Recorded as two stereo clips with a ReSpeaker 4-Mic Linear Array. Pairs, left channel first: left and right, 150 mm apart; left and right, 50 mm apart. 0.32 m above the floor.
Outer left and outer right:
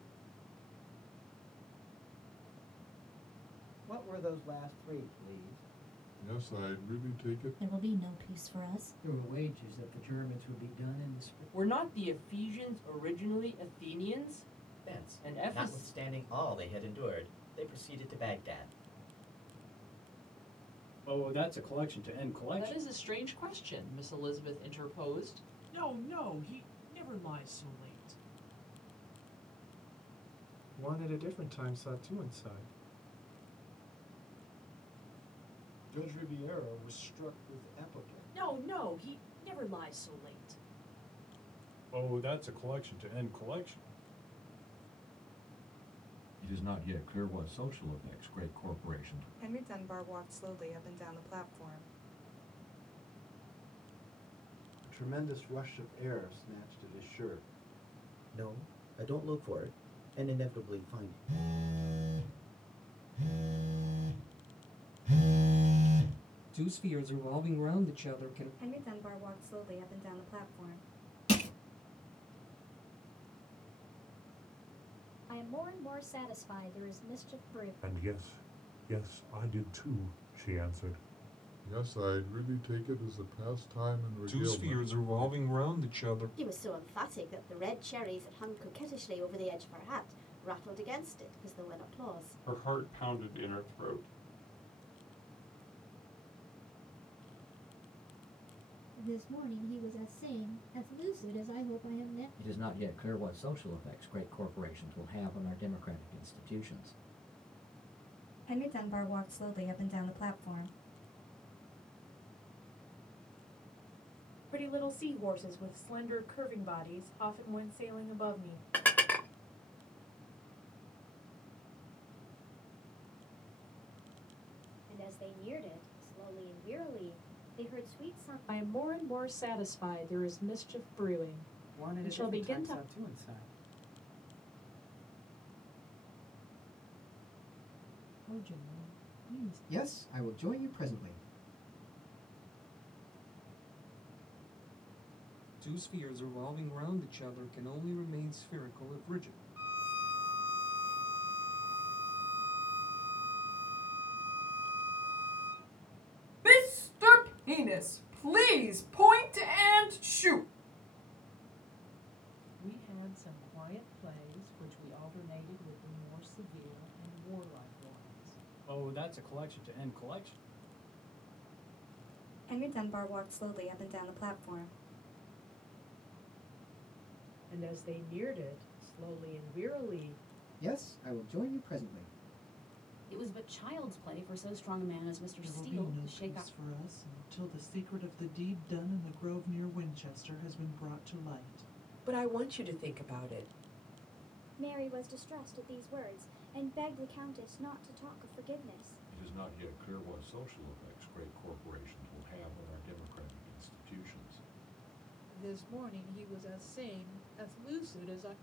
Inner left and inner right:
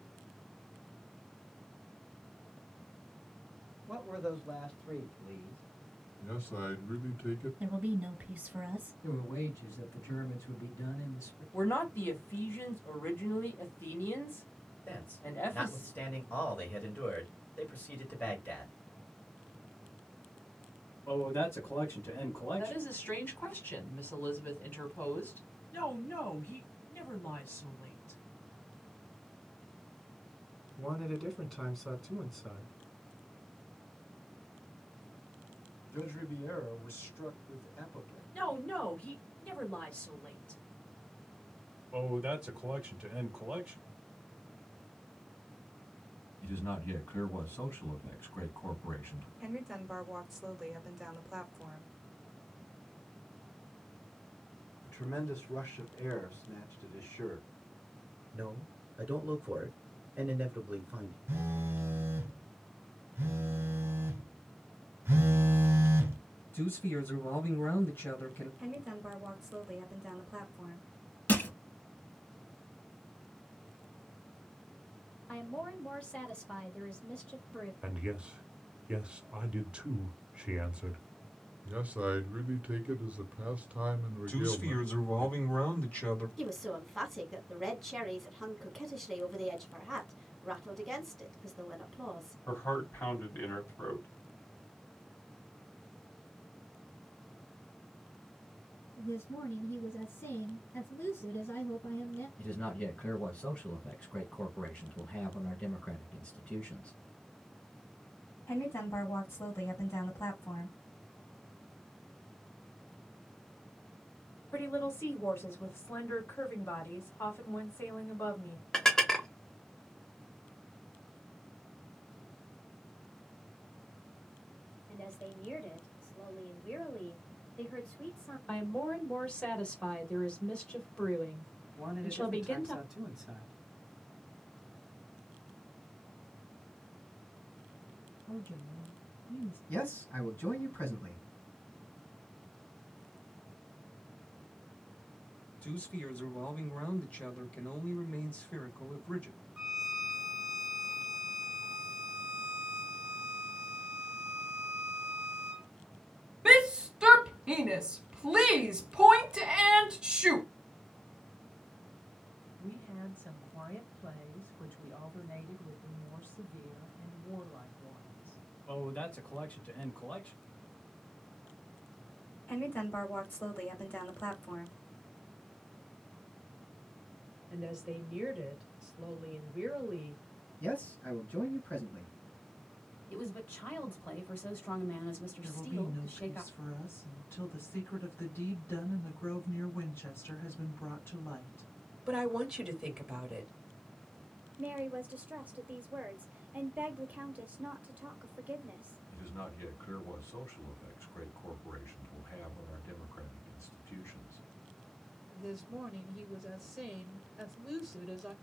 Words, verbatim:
What were those last three, please? Yes, I really take it. There will be no peace for us. There were wages that the Germans would be done in the spring. Were not the Ephesians originally Athenians? Thence, and Ephes notwithstanding all they had endured, they proceeded to Baghdad. Oh, that's a collection to end collection. That is a strange question, Miss Elizabeth interposed. No, no, he never lies so late. One at a different time saw two inside. Judge Riviera was struck with apoplexy. No, no, he never lies so late. Oh, that's a collection to end collection. It is not yet clear what social effects great corporations. Henry Dunbar walked slowly up and down the platform. A tremendous rush of air snatched at his shirt. No, I don't look for it, and inevitably find it. Two spheres revolving around each other can... Henry Dunbar walked slowly up and down the platform. I am more and more satisfied there is mischief brewed. And yes, yes, I do too, she answered. Yes, I'd really take it as a pastime and regalement. Two spheres revolving round each other. He was so emphatic that the red cherries that hung coquettishly over the edge of her hat rattled against it as though in applause. Her heart pounded in her throat. This morning he was as sane, as lucid as I hope I am yet. It is not yet clear what social effects great corporations will have on our democratic institutions. Henry Dunbar walked slowly up and down the platform. Pretty little seahorses with slender, curving bodies often went sailing above me. And as they neared it, slowly and wearily, they heard sweet sounds. I am more and more satisfied there is mischief brewing. One and shall begin to two inside. Oh, General, please. Yes, I will join you presently. Two spheres revolving around each other can only remain spherical if rigid. Mister Penis, please point and shoot. We had some quiet plays which we alternated with the more severe and warlike ones. Oh, that's a collection to end collection. Henry Dunbar walked slowly up and down the platform. And as they neared it, slowly and wearily... Yes, I will join you presently. It was but child's play for so strong a man as Mister Steele to no shake up for us until the secret of the deed done in the grove near Winchester has been brought to light. But I want you to think about it. Mary was distressed at these words and begged the Countess not to talk of forgiveness. It is not yet clear what social effects great corporations will have on our democratic institutions. This morning he was as sane, as lucid as I...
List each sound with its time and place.
3.9 s a man speaking: centre (ahead or behind), 1.1 m; by 5.6 s 40° left (ahead or behind), 1.6 m
6.2 s a man speaking: 50° left (ahead or behind), 2 m
7.6 s a woman speaking: 20° right (ahead or behind), 1.2 m
9.0 s a man speaking: 65° left (ahead or behind), 2 m
11.5 s a man speaking: 50° left (ahead or behind), 1.3 m
14.9 s a man speaking: 40° left (ahead or behind), 1.8 m
21.1 s a man speaking: 65° left (ahead or behind), 1.9 m
22.6 s a woman speaking: 45° left (ahead or behind), 2.5 m
25.7 s a woman speaking: 60° left (ahead or behind), 2.5 m
30.8 s a man speaking: 10° left (ahead or behind), 1.4 m
35.9 s a man speaking: 55° left (ahead or behind), 1.8 m
38.3 s a woman speaking: 25° left (ahead or behind), 1.5 m
41.9 s a man speaking: 15° right (ahead or behind), 1.2 m
46.4 s a man speaking: 55° left (ahead or behind), 2.5 m
49.4 s a woman speaking: centre (ahead or behind), 1.3 m
54.8 s a man speaking: 65° left (ahead or behind), 2.5 m
58.3 s a man speaking: 20° right (ahead or behind), 1.3 m
61.3 s a phone buzzing: 50° right (ahead or behind), 1.0 m
66.5 s a man speaking: 45° left (ahead or behind), 1.7 m
68.6 s a woman speaking: 5° right (ahead or behind), 1.2 m
71.3 s crushing: 45° left (ahead or behind), 2.5 m
75.3 s a woman speaking: 20° left (ahead or behind), 1.2 m
77.8 s a man speaking: 20° right (ahead or behind), 0.9 m
81.7 s a man speaking: 30° right (ahead or behind), 0.9 m
84.3 s a man speaking: 35° left (ahead or behind), 1.6 m
86.4 s a woman speaking: 5° left (ahead or behind), 1.4 m
92.5 s a man speaking: 55° left (ahead or behind), 2.5 m
99.0 s a woman speaking: 45° left (ahead or behind), 2.0 m
102.4 s a man speaking: 25° left (ahead or behind), 1.9 m
108.5 s a woman speaking: 60° left (ahead or behind), 1.9 m
114.5 s a woman speaking: 60° left (ahead or behind), 2.5 m
118.7 s dishes clattering: 10° left (ahead or behind), 0.7 m
124.9 s a woman speaking: 25° left (ahead or behind), 1.7 m
128.5 s a woman speaking: 20° left (ahead or behind), 1.2 m
131.8 s a man speaking: 5° right (ahead or behind), 1.0 m
138.3 s a woman speaking: 45° left (ahead or behind), 2.5 m
139.7 s a man speaking: 45° left (ahead or behind), 2.5 m
145.6 s a man speaking: 30° left (ahead or behind), 0.9 m
149.6 s a violin: 15° right (ahead or behind), 0.8 m
156.4 s a shout: 15° right (ahead or behind), 0.8 m
162.6 s a woman speaking: 45° left (ahead or behind), 1.4 m
168.7 s a man speaking: 30° left (ahead or behind), 1.2 m
172.5 s a woman speaking: 40° left (ahead or behind), 1.4 m
177.5 s a woman speaking: 10° right (ahead or behind), 1.2 m
180.6 s a man speaking: 35° left (ahead or behind), 2 m
183.1 s a woman speaking: 40° left (ahead or behind), 1.1 m
185.4 s a woman speaking: 50° left (ahead or behind), 1.6 m
192.1 s a woman speaking: 5° right (ahead or behind), 1.6 m
194.6 s a woman speaking: 30° right (ahead or behind), 1.1 m
199.1 s a man speaking: 70° left (ahead or behind), 2 m
205.3 s a woman speaking: centre (ahead or behind), 0.9 m